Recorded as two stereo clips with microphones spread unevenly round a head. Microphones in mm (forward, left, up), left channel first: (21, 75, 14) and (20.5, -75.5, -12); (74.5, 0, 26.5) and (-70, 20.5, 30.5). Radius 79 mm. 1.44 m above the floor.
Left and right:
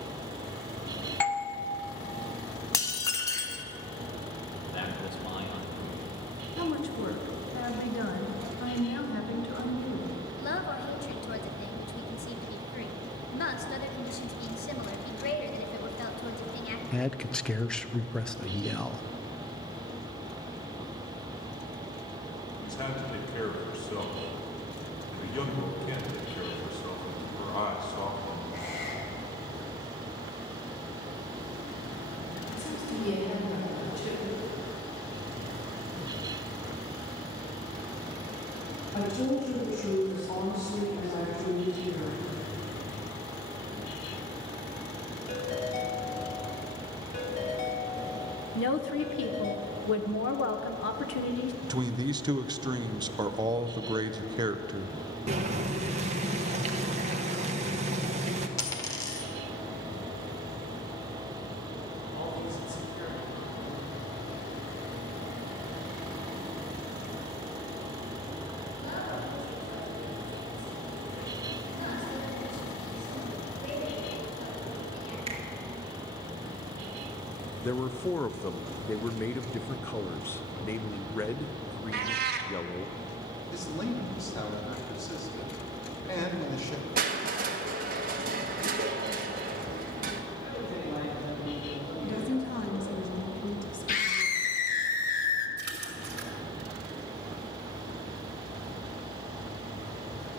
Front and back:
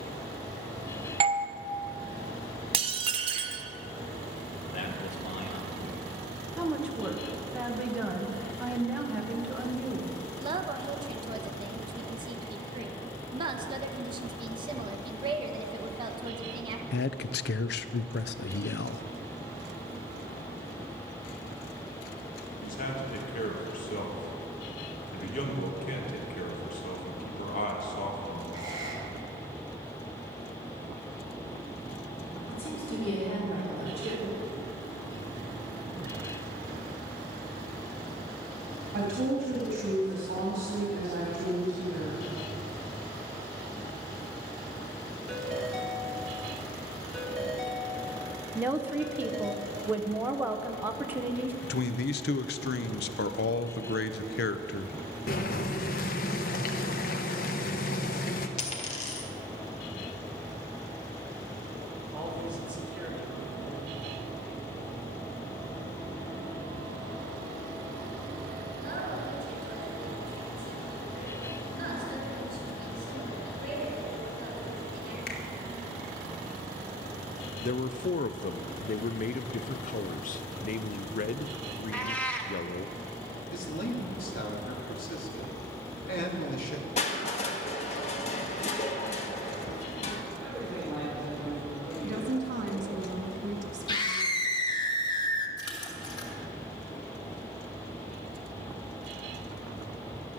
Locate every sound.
1.2 s a doorbell: straight behind, 0.7 m
2.7 s dishes clattering: 140° left, 0.8 m
4.7 s a man speaking: 35° left, 2 m
6.6 s a woman speaking: 90° left, 1.9 m
10.4 s a woman speaking: 115° left, 1.2 m
16.9 s a man speaking: 5° left, 0.5 m
22.6 s a man speaking: 25° left, 2.5 m
28.5 s a squeak: 110° left, 3 m
32.5 s a woman speaking: 45° left, 5 m
38.9 s a woman speaking: 145° left, 3 m
45.3 s a ringtone: 80° left, 1.5 m
48.5 s a woman speaking: 95° left, 1.3 m
51.6 s a man speaking: 25° right, 0.6 m
55.3 s boiling: 40° right, 1.0 m
58.6 s a dropped coin: 30° left, 1.7 m
62.1 s a man speaking: 90° left, 3.5 m
68.8 s a woman speaking: 140° left, 5.5 m
75.3 s a finger snap: 35° right, 1.9 m
77.6 s a man speaking: 10° left, 0.5 m
81.9 s a cat meowing: 90° right, 1.1 m
83.5 s a man speaking: 20° left, 2 m
87.0 s crushing: 60° right, 1.3 m
90.4 s a man speaking: 75° left, 5 m
92.0 s a woman speaking: 135° left, 1.5 m
93.9 s a scream: 55° left, 1.7 m
95.6 s a splash: 75° right, 2.0 m